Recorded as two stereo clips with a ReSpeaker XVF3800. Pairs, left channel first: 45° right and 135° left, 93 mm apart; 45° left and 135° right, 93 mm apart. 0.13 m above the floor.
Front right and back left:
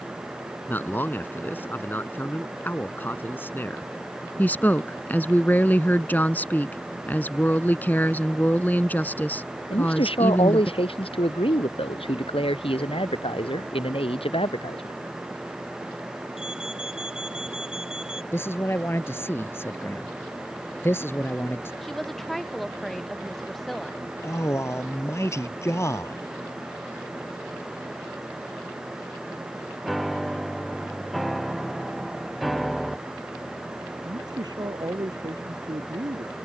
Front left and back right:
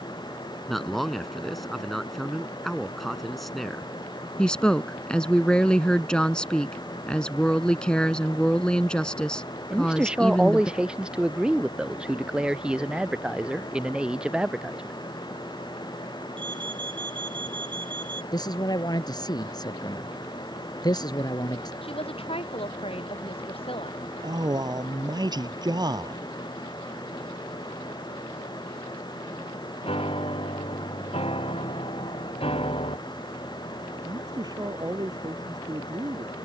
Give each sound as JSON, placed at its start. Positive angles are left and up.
{"t": 0.7, "sound": "a man speaking", "azimuth_deg": -40}
{"t": 4.4, "sound": "a woman speaking", "azimuth_deg": -20}
{"t": 9.7, "sound": "a man speaking", "azimuth_deg": -55}
{"t": 16.4, "sound": "an alarm", "azimuth_deg": -35}
{"t": 18.3, "sound": "a man speaking", "azimuth_deg": 15}
{"t": 21.8, "sound": "a woman speaking", "azimuth_deg": 45}
{"t": 24.2, "sound": "a man speaking", "azimuth_deg": -100}
{"t": 29.8, "sound": "a piano", "azimuth_deg": 45}
{"t": 34.0, "sound": "a man speaking", "azimuth_deg": 180}